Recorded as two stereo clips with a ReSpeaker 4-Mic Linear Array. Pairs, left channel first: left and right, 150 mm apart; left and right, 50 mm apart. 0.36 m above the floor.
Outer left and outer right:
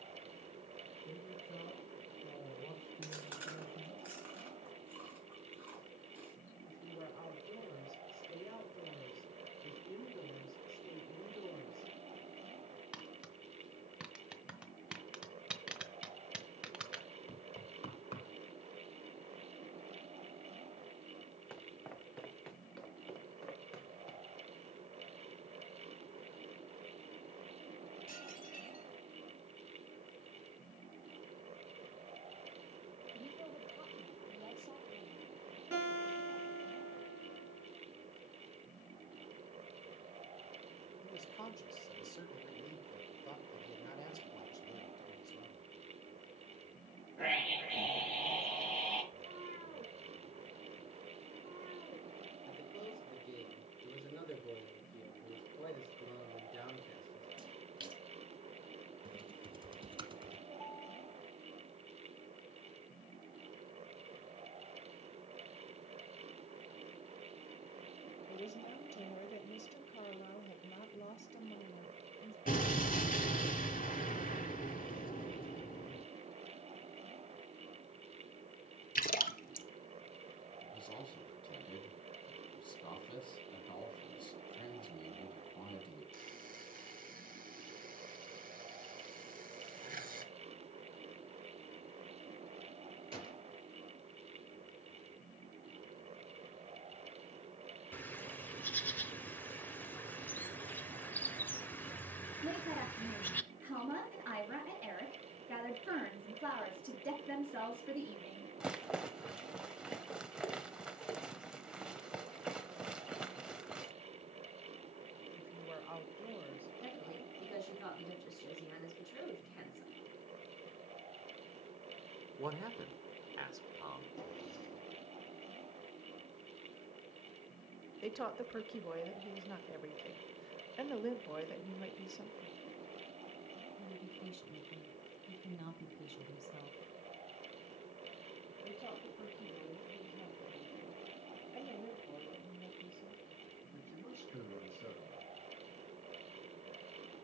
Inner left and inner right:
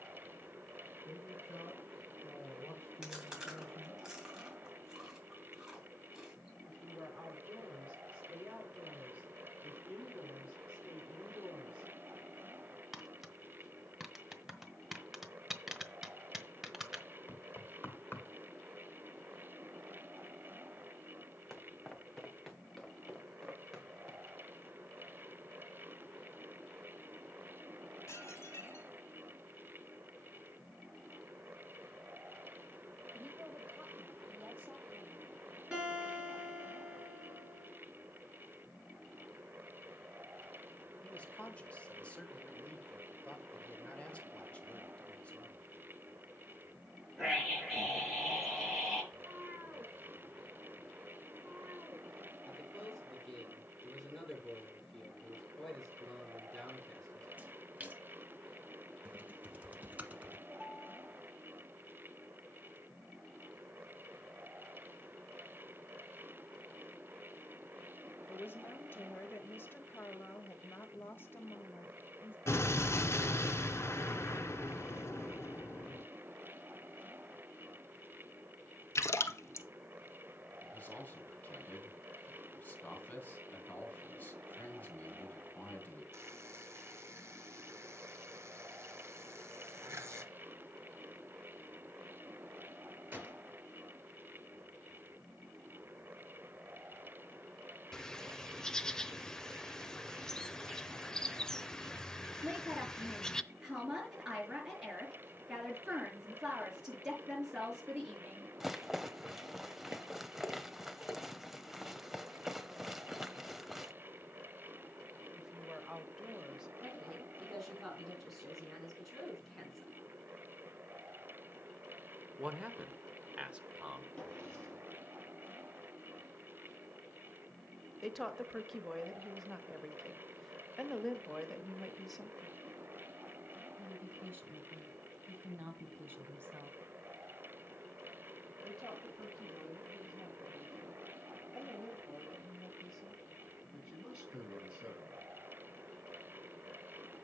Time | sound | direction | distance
1.1 | a man speaking | 20° left (ahead or behind) | 3 m
3.0 | chewing | 10° right (ahead or behind) | 2.5 m
6.6 | a woman speaking | 25° right (ahead or behind) | 5 m
12.9 | tapping | 5° right (ahead or behind) | 1.2 m
17.3 | knocking | 45° left (ahead or behind) | 1.7 m
21.5 | footsteps | 5° left (ahead or behind) | 1.0 m
28.1 | dishes clattering | 65° left (ahead or behind) | 1.9 m
33.1 | a woman speaking | 25° right (ahead or behind) | 1.4 m
35.7 | a guitar | 15° right (ahead or behind) | 4 m
41.0 | a man speaking | 25° left (ahead or behind) | 1.5 m
47.2 | a scream | 5° left (ahead or behind) | 5.5 m
49.1 | a cat meowing | 45° right (ahead or behind) | 2.5 m
52.5 | a man speaking | 5° left (ahead or behind) | 6 m
57.4 | a splash | 30° right (ahead or behind) | 1.4 m
59.0 | typing on a keyboard | 35° right (ahead or behind) | 1.1 m
60.5 | a ringtone | 15° right (ahead or behind) | 5.5 m
68.3 | a woman speaking | 45° left (ahead or behind) | 1.5 m
72.5 | an explosion | 65° left (ahead or behind) | 1.1 m
79.0 | a splash | 75° left (ahead or behind) | 0.8 m
80.6 | a man speaking | 35° left (ahead or behind) | 3 m
86.1 | a buzzer | 65° right (ahead or behind) | 1.2 m
93.1 | a gunshot | 40° right (ahead or behind) | 3 m
97.9 | a bird | 10° left (ahead or behind) | 0.5 m
102.4 | a woman speaking | 15° right (ahead or behind) | 6 m
108.6 | a rattle | 5° right (ahead or behind) | 0.7 m
115.3 | a woman speaking | 15° right (ahead or behind) | 1.3 m
116.8 | a woman speaking | centre (ahead or behind) | 4.5 m
122.4 | a man speaking | 25° right (ahead or behind) | 0.9 m
124.2 | a drawer | 20° left (ahead or behind) | 4 m
128.0 | a woman speaking | centre (ahead or behind) | 1.1 m
133.8 | a woman speaking | 45° right (ahead or behind) | 1.6 m
138.6 | a woman speaking | 5° right (ahead or behind) | 6.5 m
143.7 | a man speaking | 15° right (ahead or behind) | 5.5 m